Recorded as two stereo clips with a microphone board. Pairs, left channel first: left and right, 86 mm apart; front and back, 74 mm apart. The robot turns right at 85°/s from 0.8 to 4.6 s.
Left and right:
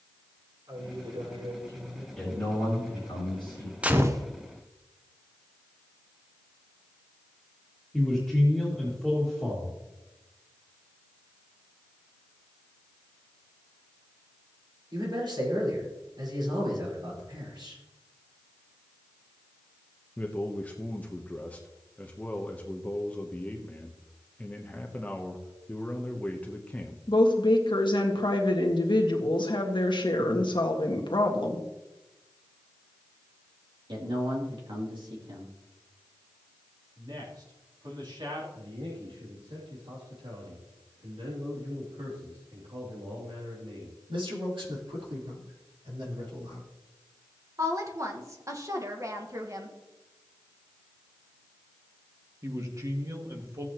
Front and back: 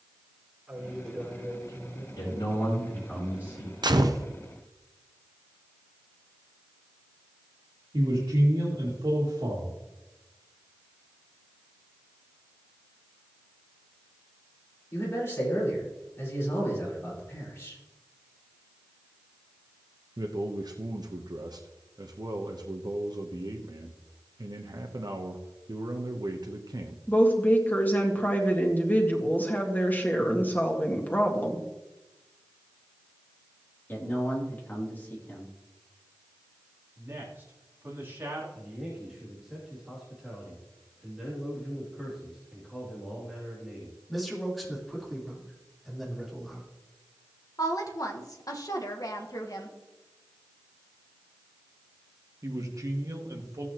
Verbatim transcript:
and no one becomes He was genial and full of fun. You had better stay earlier, as he is always out about the parish. Myth always swoons were dressed, as well as were those of the ape man, and in half an hour they were on their way to the camp. Both bakers and private individuals have their share in solving the problem. Yet no one had come to seek him. Next, from the shadow, the Yankees should accept his hospitality, and then load him with curses and call him all manner of names. Mister Rokesmith quickly wrote, and then read aloud. All at once, a shudder ran through him. He was genial and full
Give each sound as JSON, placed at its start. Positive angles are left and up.
{"t": 0.7, "sound": "a man speaking", "azimuth_deg": -105, "distance_m": 5.5}
{"t": 2.2, "sound": "a man speaking", "azimuth_deg": 5, "distance_m": 5.5}
{"t": 3.8, "sound": "a gunshot", "azimuth_deg": -165, "distance_m": 0.7}
{"t": 7.9, "sound": "a man speaking", "azimuth_deg": 180, "distance_m": 2.5}
{"t": 14.9, "sound": "a man speaking", "azimuth_deg": -55, "distance_m": 5.0}
{"t": 20.2, "sound": "a man speaking", "azimuth_deg": 160, "distance_m": 0.9}
{"t": 27.1, "sound": "a woman speaking", "azimuth_deg": 65, "distance_m": 1.6}
{"t": 33.9, "sound": "a man speaking", "azimuth_deg": -65, "distance_m": 3.0}
{"t": 37.0, "sound": "a man speaking", "azimuth_deg": -125, "distance_m": 3.0}
{"t": 38.5, "sound": "a man speaking", "azimuth_deg": -95, "distance_m": 2.5}
{"t": 44.1, "sound": "a man speaking", "azimuth_deg": -90, "distance_m": 3.5}
{"t": 47.6, "sound": "a woman speaking", "azimuth_deg": -40, "distance_m": 1.4}
{"t": 52.4, "sound": "a man speaking", "azimuth_deg": -140, "distance_m": 1.8}